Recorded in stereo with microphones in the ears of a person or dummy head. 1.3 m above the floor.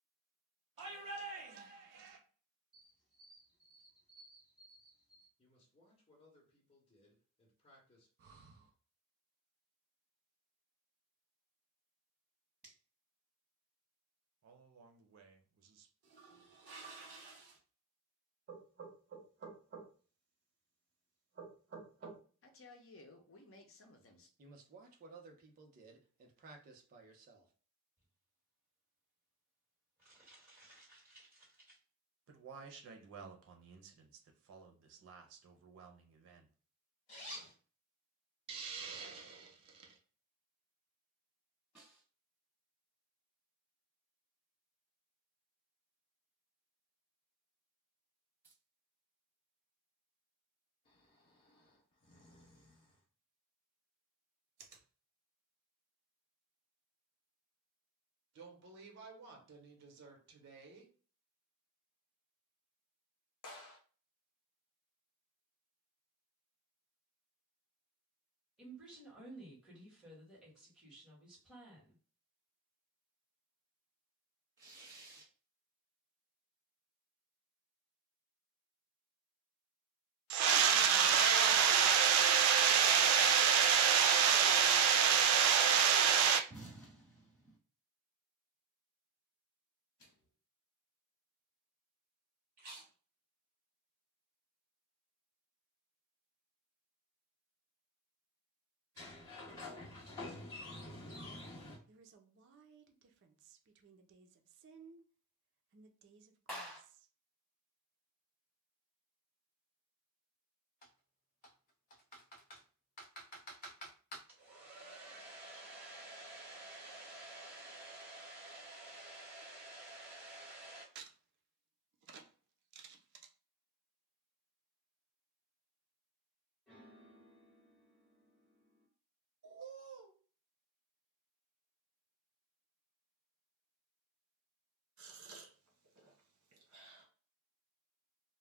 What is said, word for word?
Are you ready? You must watch what other people did and practice. All along the way was his... I tell you, we made some of them. You must watch what other people did and practice by yourself. But why should I dwell upon the incidents that followed this last overwhelming event? Don't believe I want any dessert today. In Britain only could he further the execution of his plan. There is a wide difference between the days of sin and the days of grace.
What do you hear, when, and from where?
0.8 s a shout: 30° right (ahead or behind), 1.3 m; by 2.2 s 70° right (ahead or behind), 0.7 m
2.7 s a squeak: 10° right (ahead or behind), 1.2 m
5.4 s a man speaking: 30° left (ahead or behind), 1.0 m
8.2 s breathing: 50° right (ahead or behind), 1.7 m
12.6 s a finger snap: 10° right (ahead or behind), 1.6 m
14.4 s a man speaking: 70° right (ahead or behind), 0.6 m
16.0 s a toilet flushing: 55° right (ahead or behind), 1.3 m
18.5 s knocking: 55° right (ahead or behind), 1.2 m
22.4 s a woman speaking: 60° left (ahead or behind), 0.5 m
24.4 s a man speaking: 50° right (ahead or behind), 0.7 m
28.0 s crumpling: 10° right (ahead or behind), 1.5 m
32.3 s a man speaking: 75° right (ahead or behind), 0.7 m
37.1 s a zipper: 35° left (ahead or behind), 1.4 m
38.5 s a hiss: 30° right (ahead or behind), 0.5 m
41.8 s a snare drum: 10° right (ahead or behind), 1.9 m
48.4 s keys jangling: 10° right (ahead or behind), 0.6 m
50.9 s snoring: 25° left (ahead or behind), 0.5 m
54.6 s a finger snap: 55° right (ahead or behind), 1.1 m
58.4 s a woman speaking: 60° right (ahead or behind), 1.1 m
63.4 s a clap: 75° left (ahead or behind), 0.8 m
68.6 s a woman speaking: 5° right (ahead or behind), 1.4 m
74.6 s tearing paper: 20° right (ahead or behind), 0.9 m
80.3 s a scream: 80° right, 0.5 m
86.5 s an explosion: 10° left (ahead or behind), 1.5 m
90.0 s a microwave: 60° left (ahead or behind), 1.2 m
92.6 s chewing: 45° right (ahead or behind), 1.0 m
99.0 s a sliding door: 20° left (ahead or behind), 0.9 m
101.9 s a woman speaking: 60° right (ahead or behind), 0.6 m
106.5 s a clap: 5° left (ahead or behind), 1.3 m
110.8 s typing on a keyboard: 45° left (ahead or behind), 0.8 m
114.3 s a hair dryer: 10° right (ahead or behind), 1.0 m
121.0 s a crack: 65° right (ahead or behind), 0.6 m
126.7 s a piano: centre (ahead or behind), 1.2 m
129.4 s a bird: 75° right (ahead or behind), 1.1 m
135.0 s a gasp: 75° right (ahead or behind), 1.3 m